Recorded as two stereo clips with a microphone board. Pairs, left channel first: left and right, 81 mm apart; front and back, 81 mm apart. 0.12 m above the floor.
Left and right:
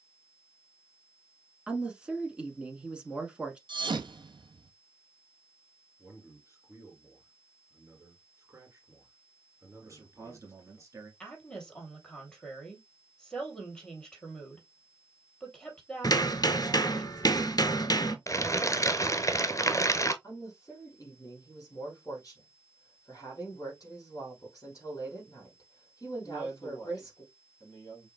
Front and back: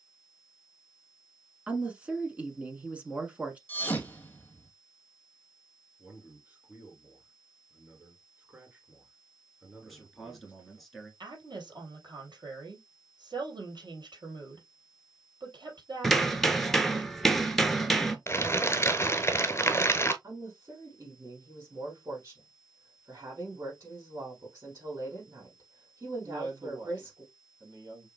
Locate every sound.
1.7 s a woman speaking: 145° right, 1.1 m
3.7 s a thud: 70° right, 0.7 m
6.0 s a man speaking: 125° right, 2 m
9.8 s a man speaking: 85° right, 1.8 m
11.2 s a woman speaking: 170° left, 2.5 m
16.0 s hammering: 85° left, 0.6 m
18.3 s crumpling: 50° left, 0.6 m
20.2 s a woman speaking: 135° left, 4 m
26.2 s a man speaking: 140° left, 3.5 m